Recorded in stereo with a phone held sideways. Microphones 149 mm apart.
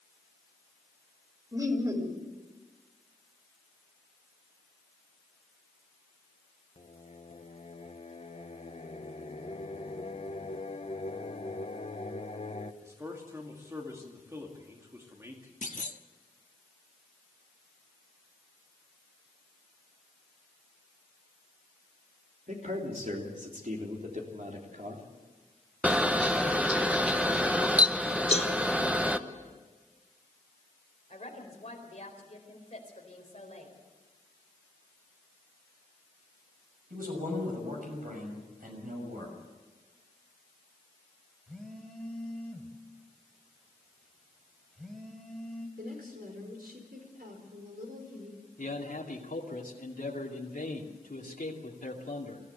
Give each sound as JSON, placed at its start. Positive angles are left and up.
{"t": 1.5, "sound": "laughter", "side_deg": -25, "distance_m": 3.5}
{"t": 6.8, "sound": "singing", "side_deg": 45, "distance_m": 1.0}
{"t": 12.8, "sound": "a man speaking", "side_deg": -20, "distance_m": 2.0}
{"t": 15.6, "sound": "a clunk", "side_deg": 60, "distance_m": 1.1}
{"t": 22.5, "sound": "a man speaking", "side_deg": -60, "distance_m": 3.5}
{"t": 25.8, "sound": "a camera shutter", "side_deg": -10, "distance_m": 0.7}
{"t": 28.3, "sound": "a cowbell", "side_deg": 45, "distance_m": 0.9}
{"t": 31.1, "sound": "a woman speaking", "side_deg": 45, "distance_m": 4.0}
{"t": 36.9, "sound": "a man speaking", "side_deg": -70, "distance_m": 6.0}
{"t": 41.5, "sound": "a phone buzzing", "side_deg": 5, "distance_m": 2.5}
{"t": 45.8, "sound": "a woman speaking", "side_deg": -80, "distance_m": 4.5}
{"t": 48.6, "sound": "a man speaking", "side_deg": 75, "distance_m": 2.5}